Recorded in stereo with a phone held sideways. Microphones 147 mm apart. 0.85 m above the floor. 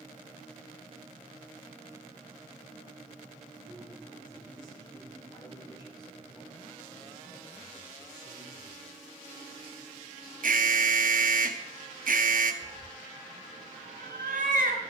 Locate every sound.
3.7 s a man speaking: 65° left (ahead or behind), 5.5 m
5.3 s a man speaking: 30° left (ahead or behind), 3 m
10.4 s an alarm: 70° right (ahead or behind), 0.6 m
12.6 s a cat meowing: 75° right (ahead or behind), 1.6 m